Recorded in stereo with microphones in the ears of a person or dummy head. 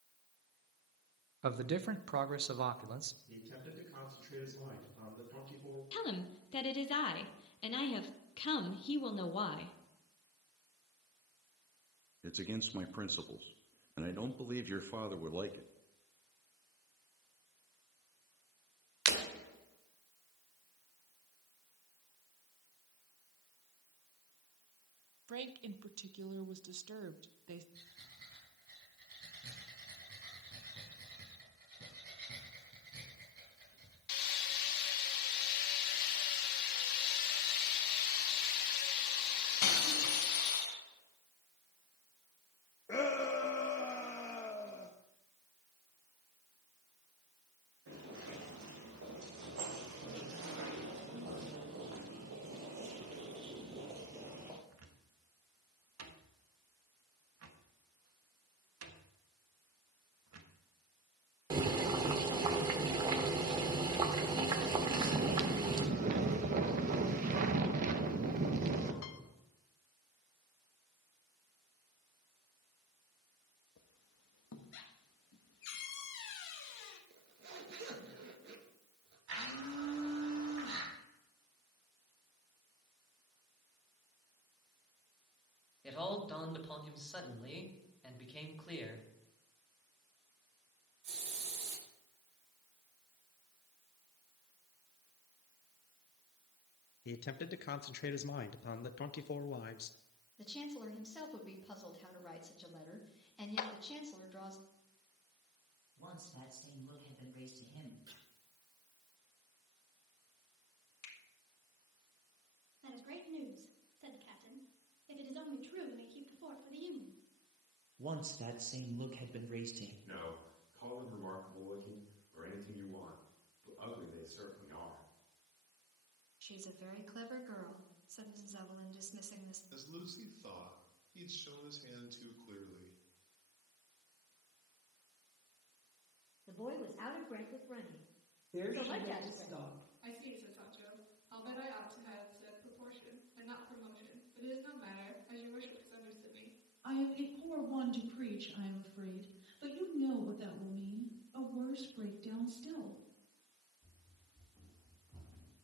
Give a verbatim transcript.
Of the different progress of opulence, he attempted to concentrate his mind upon the twenty-four. Tell him that it is I, and I have come, he will know why. It's against my principles, and I don't believe your father would like it. Frank, in particular, was disturbed. They... It all dawned upon him suddenly and became clear. He attempted to concentrate his mind upon the twenty-four wives. The Chancellor himself would be puzzled how to write such a letter, and yet the Chancellor draws... Once that same look had been raised to him. That is great news, said the captain. If it is only true, we may keep the fort for the Union. Once that same look had been raised to him. No, call them remarkable looking, or anything you want, but ugly they certainly are. She's a very clever girl, said Missus Evelyn, dismissing this. As Lucy thought, he'd shown his hand too clearly. The boy was out of breath with running. There's a like that dog. I see, said Sancho. I'll bet I ought to have said proportion, and not promotion. But it is no matter, as your worship has understood me. I am a poor one to preach, I am afraid. But you know what that will mean. A worse breakdown still.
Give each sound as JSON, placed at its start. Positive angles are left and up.
{"t": 1.4, "sound": "a man speaking", "side_deg": -50, "distance_m": 0.6}
{"t": 3.3, "sound": "a man speaking", "side_deg": -65, "distance_m": 7.0}
{"t": 5.9, "sound": "a woman speaking", "side_deg": 25, "distance_m": 0.8}
{"t": 12.2, "sound": "a man speaking", "side_deg": -15, "distance_m": 0.6}
{"t": 19.1, "sound": "breaking glass", "side_deg": -80, "distance_m": 2.5}
{"t": 25.3, "sound": "a woman speaking", "side_deg": -75, "distance_m": 0.7}
{"t": 27.8, "sound": "breathing", "side_deg": -55, "distance_m": 4.0}
{"t": 34.1, "sound": "hammering", "side_deg": 45, "distance_m": 1.6}
{"t": 39.6, "sound": "breaking glass", "side_deg": 55, "distance_m": 3.5}
{"t": 42.9, "sound": "a shout", "side_deg": 10, "distance_m": 1.0}
{"t": 47.9, "sound": "footsteps", "side_deg": -75, "distance_m": 4.5}
{"t": 54.7, "sound": "a cupboard door", "side_deg": -85, "distance_m": 1.3}
{"t": 61.5, "sound": "boiling", "side_deg": -25, "distance_m": 1.1}
{"t": 64.9, "sound": "snoring", "side_deg": -50, "distance_m": 1.0}
{"t": 69.0, "sound": "a piano", "side_deg": 65, "distance_m": 0.7}
{"t": 73.8, "sound": "a squeak", "side_deg": 65, "distance_m": 1.2}
{"t": 77.1, "sound": "a zipper", "side_deg": -55, "distance_m": 2.0}
{"t": 79.3, "sound": "a blender", "side_deg": -75, "distance_m": 5.5}
{"t": 85.8, "sound": "a man speaking", "side_deg": 0, "distance_m": 3.0}
{"t": 91.0, "sound": "a hiss", "side_deg": -70, "distance_m": 4.5}
{"t": 97.0, "sound": "a man speaking", "side_deg": 45, "distance_m": 0.6}
{"t": 100.4, "sound": "a woman speaking", "side_deg": 0, "distance_m": 2.5}
{"t": 103.6, "sound": "a clap", "side_deg": 45, "distance_m": 1.0}
{"t": 106.0, "sound": "a man speaking", "side_deg": -80, "distance_m": 6.0}
{"t": 108.1, "sound": "chopping", "side_deg": -30, "distance_m": 7.0}
{"t": 111.0, "sound": "a finger snap", "side_deg": 85, "distance_m": 2.5}
{"t": 112.8, "sound": "a woman speaking", "side_deg": -70, "distance_m": 2.5}
{"t": 118.0, "sound": "a man speaking", "side_deg": -40, "distance_m": 1.0}
{"t": 120.0, "sound": "a man speaking", "side_deg": -85, "distance_m": 7.0}
{"t": 126.4, "sound": "a woman speaking", "side_deg": -85, "distance_m": 1.6}
{"t": 129.7, "sound": "a man speaking", "side_deg": -50, "distance_m": 2.5}
{"t": 136.5, "sound": "a woman speaking", "side_deg": 10, "distance_m": 1.7}
{"t": 138.5, "sound": "a woman speaking", "side_deg": -10, "distance_m": 4.5}
{"t": 140.0, "sound": "a woman speaking", "side_deg": -35, "distance_m": 7.5}
{"t": 146.8, "sound": "a woman speaking", "side_deg": -60, "distance_m": 7.0}
{"t": 153.8, "sound": "running footsteps", "side_deg": 5, "distance_m": 2.0}